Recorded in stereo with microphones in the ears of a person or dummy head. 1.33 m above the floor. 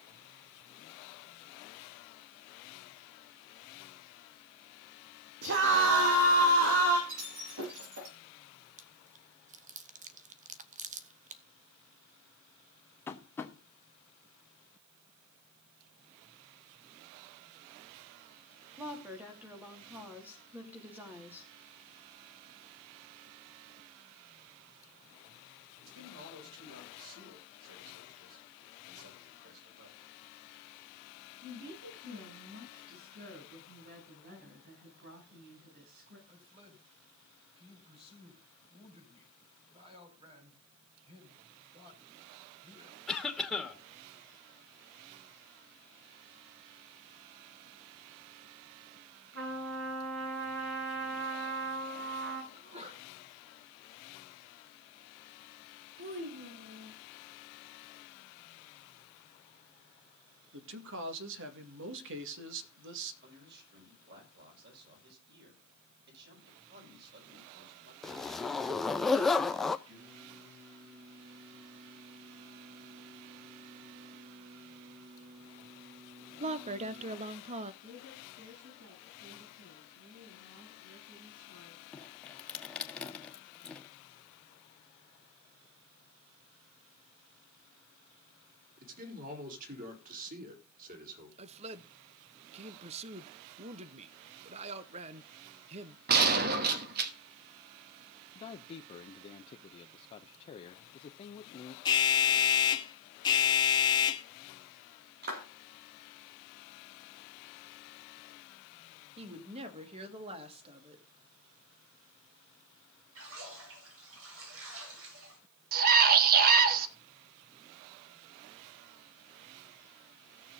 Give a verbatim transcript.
Lawford, after a long pause, lifted his eyes. It's not always too hard to see it, said Sophie, pressed her butt. You needn't feel much disturbed when he read the letter that had brought him into this scrape. I fled. He pursued, wounded me, but I outran him, God. The two causes have in most cases this under the stringy black box I saw his ear. It jumped upon me suddenly close. Lawford, after a long pause. It's getting almost too dark to see it, said his hope. I fled. Cain pursued, wounded me, but I outran him. To dive deeper into the antiquity of the Scottish Terrier is a thing which moves... He would never hear the last of it.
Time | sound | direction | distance
5.4 | a scream | 55° right (ahead or behind) | 1.6 m
7.1 | breaking glass | 80° right | 7 m
8.8 | chewing | 30° right (ahead or behind) | 0.7 m
13.1 | tapping | 15° left (ahead or behind) | 1.5 m
18.8 | a woman speaking | 10° right (ahead or behind) | 3 m
25.8 | a man speaking | 75° right (ahead or behind) | 8 m
31.4 | a woman speaking | 55° right (ahead or behind) | 8.5 m
36.3 | a man speaking | 30° right (ahead or behind) | 4.5 m
43.1 | a cough | centre (ahead or behind) | 1.8 m
49.3 | a trumpet | 80° right | 5 m
52.5 | a sneeze | 35° right (ahead or behind) | 3 m
56.0 | a child speaking | 60° right (ahead or behind) | 1.8 m
60.5 | a man speaking | 65° right (ahead or behind) | 2 m
63.2 | a man speaking | 60° right (ahead or behind) | 5.5 m
68.0 | a zipper | 5° left (ahead or behind) | 0.7 m
69.9 | singing | 65° right (ahead or behind) | 7 m
76.4 | a woman speaking | 35° right (ahead or behind) | 0.7 m
77.8 | a woman speaking | 80° right | 9 m
81.9 | dripping | 5° left (ahead or behind) | 1.5 m
88.8 | a man speaking | 45° right (ahead or behind) | 4 m
91.4 | a man speaking | 35° right (ahead or behind) | 0.6 m
96.1 | a gunshot | 55° right (ahead or behind) | 1.3 m
98.3 | a man speaking | 30° left (ahead or behind) | 0.8 m
101.8 | an alarm | 20° left (ahead or behind) | 0.7 m
105.2 | a clap | 50° right (ahead or behind) | 3.5 m
109.2 | a woman speaking | 30° right (ahead or behind) | 1.9 m
113.2 | a splash | 75° right (ahead or behind) | 3.5 m
115.7 | a scream | 50° right (ahead or behind) | 1.8 m